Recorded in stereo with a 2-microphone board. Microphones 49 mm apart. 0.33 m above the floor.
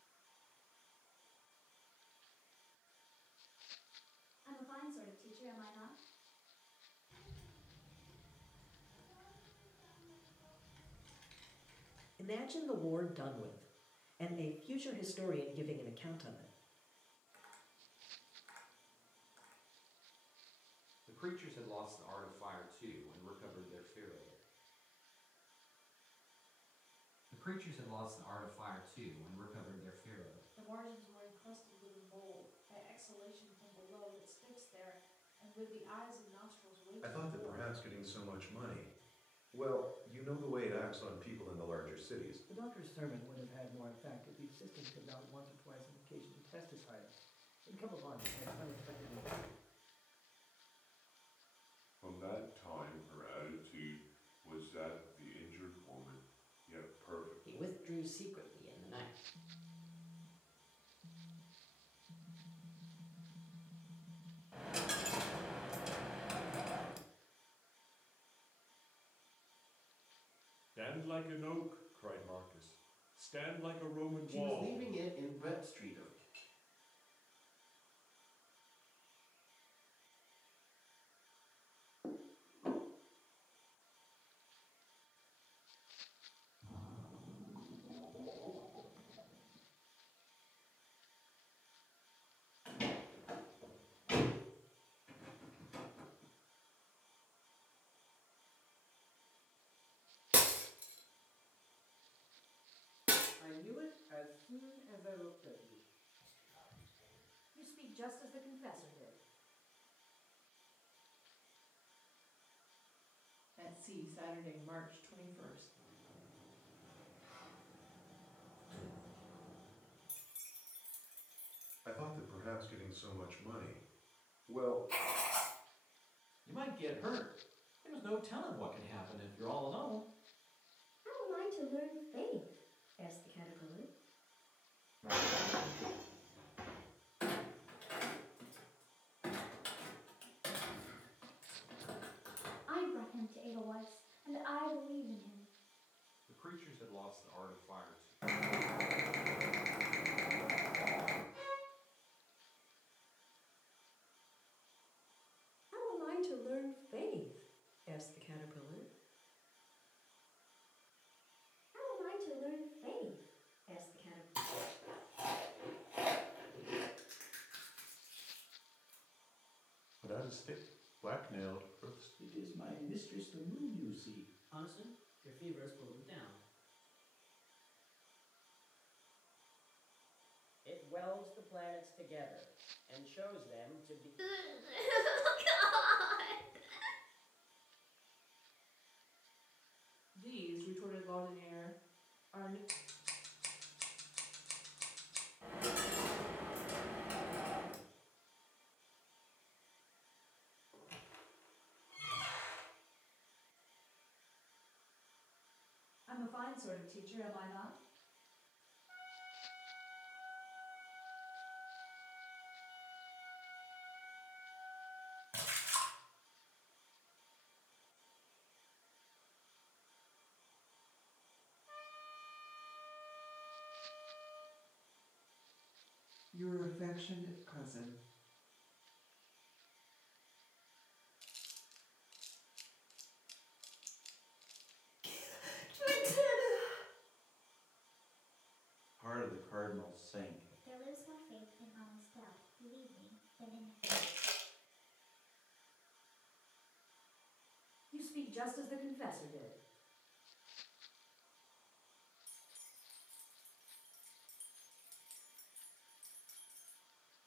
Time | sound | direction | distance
4.5 | a woman speaking | 25° left (ahead or behind) | 1.1 m
7.1 | a child speaking | 20° left (ahead or behind) | 1.4 m
12.2 | a man speaking | 10° left (ahead or behind) | 0.8 m
17.3 | tapping | 60° right (ahead or behind) | 1.3 m
21.1 | a man speaking | 5° left (ahead or behind) | 0.9 m
27.3 | a man speaking | 5° right (ahead or behind) | 2.5 m
30.6 | a woman speaking | 10° left (ahead or behind) | 1.6 m
37.0 | a man speaking | 15° right (ahead or behind) | 1.1 m
42.5 | a man speaking | 20° left (ahead or behind) | 0.8 m
48.2 | keys jangling | 30° left (ahead or behind) | 0.7 m
52.0 | a man speaking | 50° left (ahead or behind) | 1.3 m
57.5 | a man speaking | 15° left (ahead or behind) | 1.1 m
59.2 | a phone buzzing | 25° right (ahead or behind) | 0.7 m
64.5 | a dropped coin | 10° right (ahead or behind) | 0.5 m
70.8 | a man speaking | 5° right (ahead or behind) | 0.9 m
74.3 | a man speaking | 10° left (ahead or behind) | 2 m
76.2 | a clink | 30° right (ahead or behind) | 2 m
82.0 | dishes clattering | centre (ahead or behind) | 0.9 m
86.6 | a splash | 75° right (ahead or behind) | 0.6 m
92.7 | a door slam | 20° left (ahead or behind) | 2.5 m
95.1 | a rattle | centre (ahead or behind) | 2.5 m
100.3 | breaking glass | 30° right (ahead or behind) | 0.8 m
103.4 | a man speaking | 5° right (ahead or behind) | 1.8 m
106.2 | whispering | 35° left (ahead or behind) | 1.9 m
107.5 | a woman speaking | 20° right (ahead or behind) | 0.9 m
113.6 | a woman speaking | 35° right (ahead or behind) | 1.1 m
115.8 | a sliding door | 10° right (ahead or behind) | 1.5 m
120.1 | keys jangling | 10° right (ahead or behind) | 1.1 m
121.8 | a man speaking | 30° right (ahead or behind) | 1.2 m
124.9 | writing | 15° left (ahead or behind) | 1.5 m
126.5 | a man speaking | 10° right (ahead or behind) | 1.4 m
131.1 | a woman speaking | 25° left (ahead or behind) | 1.3 m
135.0 | breaking glass | 35° right (ahead or behind) | 0.8 m
137.2 | a clunk | 20° left (ahead or behind) | 1.3 m
142.7 | a woman speaking | 30° right (ahead or behind) | 2 m
146.3 | a man speaking | 20° left (ahead or behind) | 1.0 m
148.2 | typing on a keyboard | 5° right (ahead or behind) | 0.9 m
151.3 | a violin | 10° right (ahead or behind) | 1.2 m
155.7 | a woman speaking | centre (ahead or behind) | 0.9 m
161.7 | a woman speaking | 20° left (ahead or behind) | 2.0 m
164.3 | chewing | 30° right (ahead or behind) | 1.4 m
167.0 | a crack | 20° right (ahead or behind) | 1.9 m
170.0 | a man speaking | 25° left (ahead or behind) | 1.0 m
172.2 | a man speaking | 5° left (ahead or behind) | 1.7 m
174.5 | a man speaking | 10° right (ahead or behind) | 2 m
180.7 | a man speaking | 20° left (ahead or behind) | 0.9 m
184.2 | crying | 20° right (ahead or behind) | 0.7 m
190.2 | a woman speaking | 30° left (ahead or behind) | 1.1 m
192.7 | scissors | 5° right (ahead or behind) | 0.9 m
195.4 | a dropped coin | 35° right (ahead or behind) | 1.2 m
200.7 | a squeak | 50° left (ahead or behind) | 0.6 m
206.1 | a woman speaking | 20° left (ahead or behind) | 1.6 m
208.9 | a trumpet | 25° right (ahead or behind) | 1.5 m
215.3 | a splash | 50° right (ahead or behind) | 1.0 m
221.7 | a trumpet | 5° right (ahead or behind) | 0.9 m
226.3 | a woman speaking | 5° left (ahead or behind) | 1.9 m
231.2 | chewing | 10° left (ahead or behind) | 0.5 m
235.0 | a sneeze | 5° right (ahead or behind) | 2 m
239.0 | a man speaking | 10° left (ahead or behind) | 1.2 m
240.6 | a woman speaking | 25° right (ahead or behind) | 2 m
243.8 | crumpling | 55° right (ahead or behind) | 0.6 m
247.9 | a woman speaking | 30° left (ahead or behind) | 1.4 m
252.3 | keys jangling | 10° left (ahead or behind) | 1.3 m